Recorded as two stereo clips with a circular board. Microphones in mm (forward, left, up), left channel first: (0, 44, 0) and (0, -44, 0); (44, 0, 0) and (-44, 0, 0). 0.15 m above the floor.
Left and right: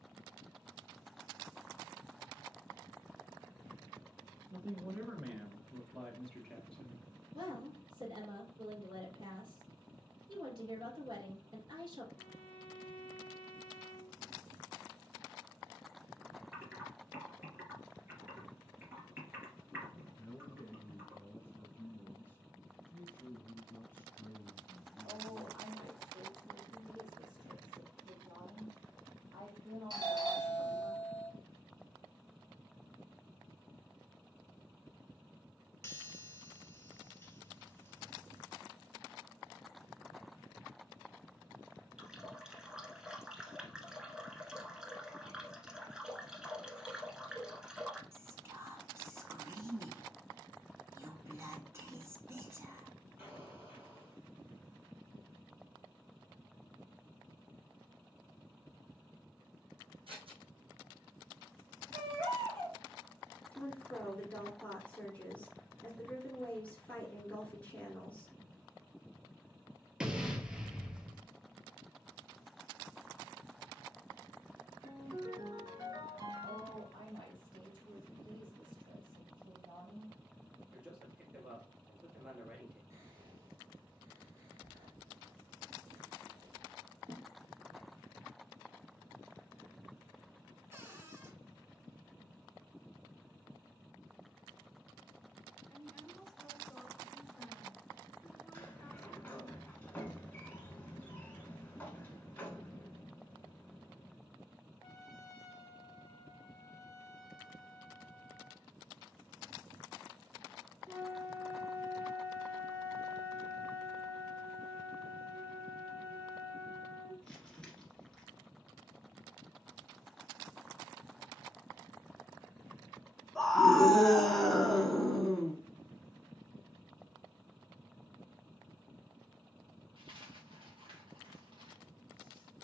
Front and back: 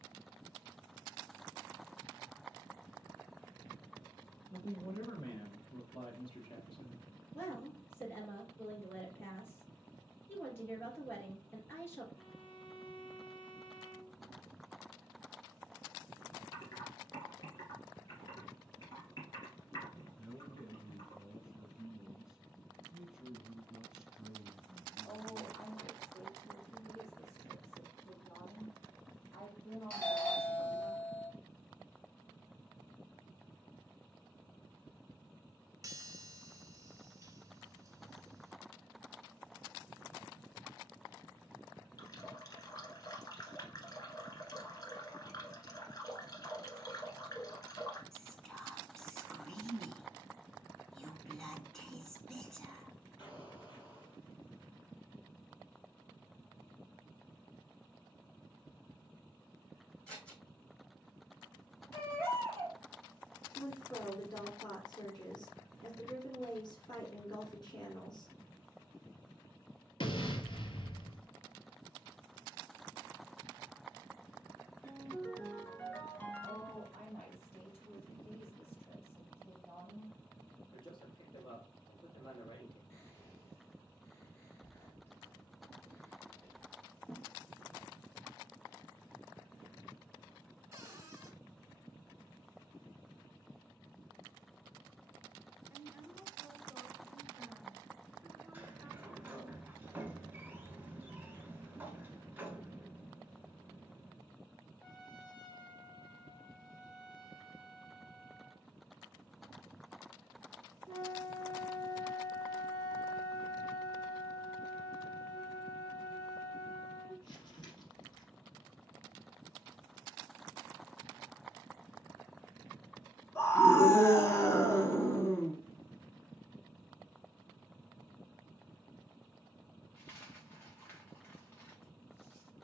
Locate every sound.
4.5 s a man speaking: 35° right, 1.4 m; by 7.0 s 10° left, 2.5 m
7.3 s a woman speaking: 60° right, 3 m
12.2 s a violin: 20° left, 1.7 m
16.5 s typing on a keyboard: 30° right, 2.5 m
20.2 s a man speaking: 110° left, 1.1 m
25.0 s a woman speaking: 50° right, 3 m
29.9 s a doorbell: 70° right, 3.5 m
35.8 s a chime: 145° left, 0.7 m
42.0 s a running tap: 10° right, 1.1 m
48.1 s whispering: 80° right, 1.4 m
53.2 s an explosion: 25° right, 3.5 m
60.1 s scissors: 75° right, 3.5 m
61.9 s a baby crying: 65° right, 3.5 m
63.5 s a woman speaking: 20° left, 2 m
70.0 s an explosion: 10° right, 0.8 m
74.8 s a ringtone: 60° right, 1.1 m
76.4 s a woman speaking: 65° right, 3.5 m
80.7 s a man speaking: 15° right, 2.5 m
82.9 s whispering: 50° right, 1.5 m
87.1 s a thud: 65° right, 1.4 m
90.7 s a cupboard door: 135° right, 1.5 m
95.7 s a woman speaking: 145° left, 1.1 m
98.5 s a sliding door: 135° left, 1.0 m
104.8 s a trumpet: 40° left, 2.0 m
110.9 s a flute: 155° right, 1.1 m
117.2 s crumpling: 10° left, 1.8 m
123.3 s a scream: 5° left, 1.2 m
129.9 s a dropped coin: 65° right, 1.9 m